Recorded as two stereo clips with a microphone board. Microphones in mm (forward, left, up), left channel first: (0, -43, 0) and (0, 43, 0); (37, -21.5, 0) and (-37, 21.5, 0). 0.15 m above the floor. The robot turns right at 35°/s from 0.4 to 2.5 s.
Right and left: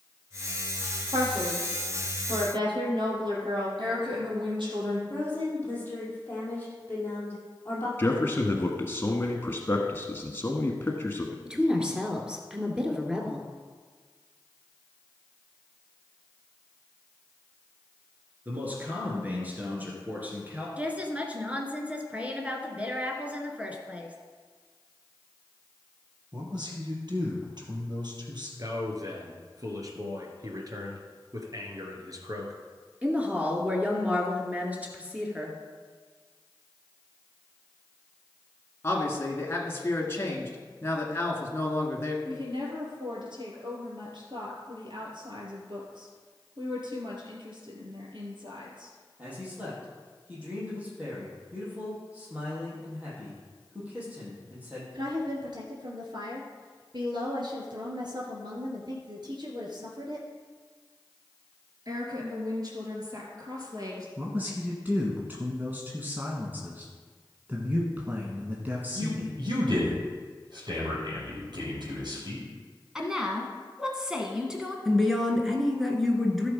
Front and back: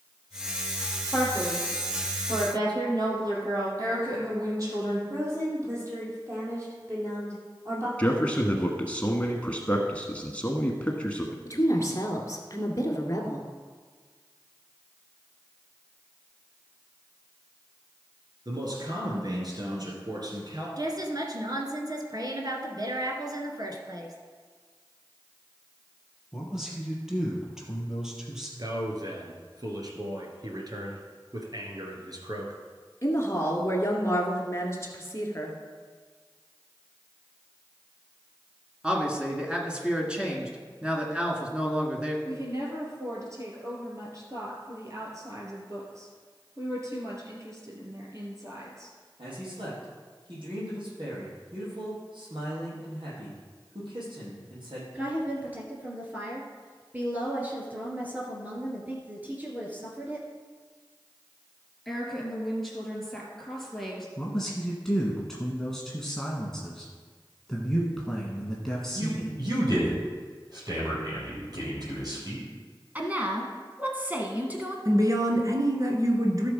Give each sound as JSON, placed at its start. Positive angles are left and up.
{"t": 1.1, "sound": "a woman speaking", "azimuth_deg": 65, "distance_m": 3.5}
{"t": 3.8, "sound": "a woman speaking", "azimuth_deg": 105, "distance_m": 4.5}
{"t": 5.1, "sound": "a woman speaking", "azimuth_deg": -155, "distance_m": 4.5}
{"t": 8.0, "sound": "a man speaking", "azimuth_deg": -85, "distance_m": 1.1}
{"t": 11.4, "sound": "a woman speaking", "azimuth_deg": 10, "distance_m": 1.8}
{"t": 18.4, "sound": "a man speaking", "azimuth_deg": 155, "distance_m": 2.5}
{"t": 20.8, "sound": "a woman speaking", "azimuth_deg": 160, "distance_m": 1.9}
{"t": 26.3, "sound": "a man speaking", "azimuth_deg": 65, "distance_m": 3.0}
{"t": 28.6, "sound": "a man speaking", "azimuth_deg": 125, "distance_m": 2.0}
{"t": 33.0, "sound": "a woman speaking", "azimuth_deg": 20, "distance_m": 2.0}
{"t": 38.8, "sound": "a man speaking", "azimuth_deg": -135, "distance_m": 1.8}
{"t": 42.2, "sound": "a woman speaking", "azimuth_deg": 100, "distance_m": 3.5}
{"t": 49.2, "sound": "a man speaking", "azimuth_deg": 165, "distance_m": 5.5}
{"t": 54.9, "sound": "a woman speaking", "azimuth_deg": 85, "distance_m": 2.0}
{"t": 61.9, "sound": "a woman speaking", "azimuth_deg": 60, "distance_m": 3.5}
{"t": 64.2, "sound": "a man speaking", "azimuth_deg": 50, "distance_m": 1.6}
{"t": 69.0, "sound": "a man speaking", "azimuth_deg": 115, "distance_m": 5.0}
{"t": 73.0, "sound": "a woman speaking", "azimuth_deg": 155, "distance_m": 1.5}
{"t": 74.8, "sound": "a woman speaking", "azimuth_deg": 180, "distance_m": 1.9}